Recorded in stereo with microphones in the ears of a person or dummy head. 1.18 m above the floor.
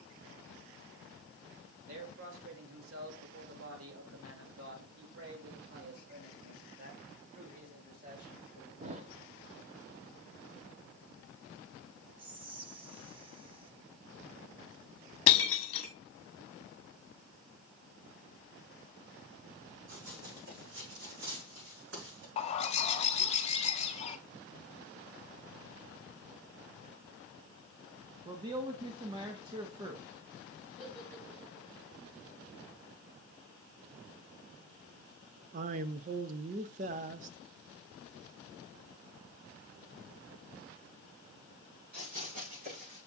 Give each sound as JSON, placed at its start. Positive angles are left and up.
{"t": 1.9, "sound": "a man speaking", "side_deg": -70, "distance_m": 2.5}
{"t": 8.8, "sound": "a thud", "side_deg": -40, "distance_m": 1.0}
{"t": 12.2, "sound": "whispering", "side_deg": -30, "distance_m": 0.8}
{"t": 15.3, "sound": "breaking glass", "side_deg": 40, "distance_m": 1.1}
{"t": 19.9, "sound": "running footsteps", "side_deg": -75, "distance_m": 4.5}
{"t": 22.4, "sound": "a bird", "side_deg": 30, "distance_m": 0.6}
{"t": 28.2, "sound": "a man speaking", "side_deg": -25, "distance_m": 0.8}
{"t": 30.8, "sound": "a giggle", "side_deg": -40, "distance_m": 6.0}
{"t": 35.5, "sound": "a man speaking", "side_deg": -40, "distance_m": 0.5}
{"t": 41.9, "sound": "running footsteps", "side_deg": -45, "distance_m": 6.0}